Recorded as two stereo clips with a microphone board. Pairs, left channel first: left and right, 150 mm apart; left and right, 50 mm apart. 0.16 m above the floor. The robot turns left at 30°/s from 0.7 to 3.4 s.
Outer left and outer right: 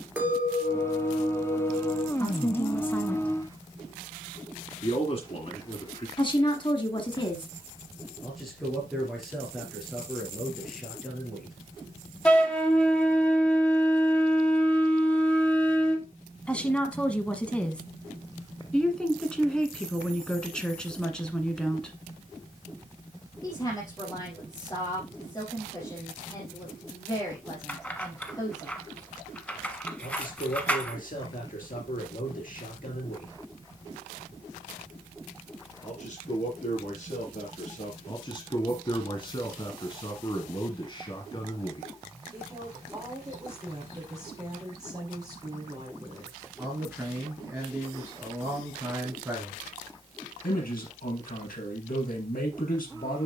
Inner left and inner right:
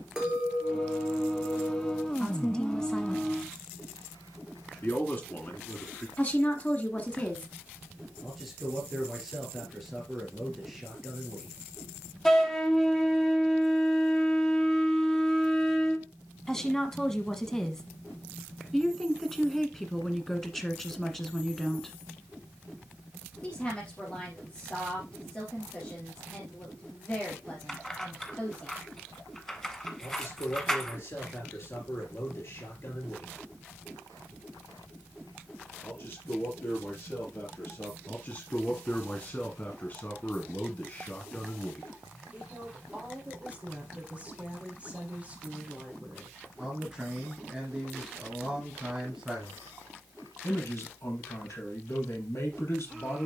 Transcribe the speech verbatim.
Constantine was silent. The oldest woman was a pre- Has she not told you what it is? I'll just go up there myself after supper and load the shotgun and wait. Has she not told you what it is? Do you think that you hate people when you go to church as much as when you don't? These hammocks were lined with soft, silken cushions and looked very pleasant and cozy. I'll just go up there myself after supper and load the shotgun and wait. I'll just go up there myself after supper. I'll just go up there myself after supper and load the shotgun and wait. He held all that was left of the scattered Sunday school library. On the train, Andy was a long time silent. Images, on the contrary, though they may produce bodily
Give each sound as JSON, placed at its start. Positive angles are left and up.
{"t": 0.2, "sound": "a clink", "azimuth_deg": -165, "distance_m": 1.9}
{"t": 2.2, "sound": "a woman speaking", "side_deg": 20, "distance_m": 1.4}
{"t": 4.8, "sound": "a man speaking", "side_deg": 40, "distance_m": 2.0}
{"t": 6.2, "sound": "a woman speaking", "side_deg": 35, "distance_m": 1.8}
{"t": 8.2, "sound": "a man speaking", "side_deg": 0, "distance_m": 3.0}
{"t": 12.2, "sound": "a flute", "side_deg": 10, "distance_m": 1.1}
{"t": 16.5, "sound": "a woman speaking", "side_deg": 10, "distance_m": 1.0}
{"t": 18.7, "sound": "a woman speaking", "side_deg": 5, "distance_m": 1.5}
{"t": 23.4, "sound": "a woman speaking", "side_deg": 25, "distance_m": 3.0}
{"t": 27.7, "sound": "keys jangling", "side_deg": 10, "distance_m": 0.8}
{"t": 30.0, "sound": "a man speaking", "side_deg": 65, "distance_m": 3.5}
{"t": 35.8, "sound": "a man speaking", "side_deg": 50, "distance_m": 4.5}
{"t": 38.1, "sound": "a man speaking", "side_deg": 30, "distance_m": 1.3}
{"t": 42.3, "sound": "a woman speaking", "side_deg": -25, "distance_m": 5.0}
{"t": 46.6, "sound": "a man speaking", "side_deg": -15, "distance_m": 2.5}
{"t": 50.4, "sound": "a man speaking", "side_deg": 70, "distance_m": 4.0}